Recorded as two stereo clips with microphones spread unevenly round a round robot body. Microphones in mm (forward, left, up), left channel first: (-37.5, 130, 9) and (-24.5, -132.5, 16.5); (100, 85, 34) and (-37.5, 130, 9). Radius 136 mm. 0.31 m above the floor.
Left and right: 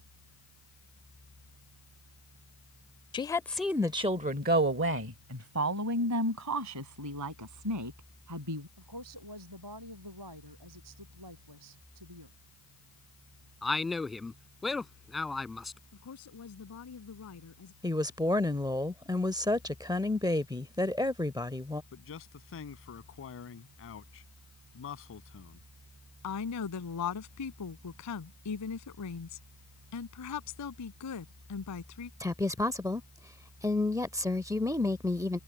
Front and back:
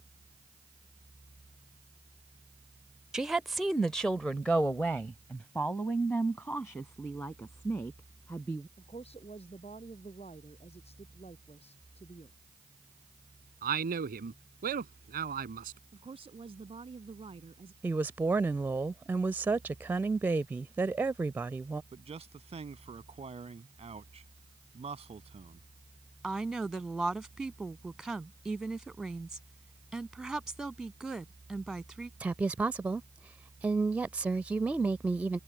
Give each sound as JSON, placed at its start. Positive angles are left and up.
{"t": 3.1, "sound": "a woman speaking", "azimuth_deg": 110}
{"t": 8.8, "sound": "a woman speaking", "azimuth_deg": -85}
{"t": 13.6, "sound": "a man speaking", "azimuth_deg": -175}
{"t": 15.9, "sound": "a woman speaking", "azimuth_deg": 115}
{"t": 17.8, "sound": "a woman speaking", "azimuth_deg": -150}
{"t": 21.9, "sound": "a man speaking", "azimuth_deg": 125}
{"t": 26.2, "sound": "a woman speaking", "azimuth_deg": 75}
{"t": 32.2, "sound": "a woman speaking", "azimuth_deg": -155}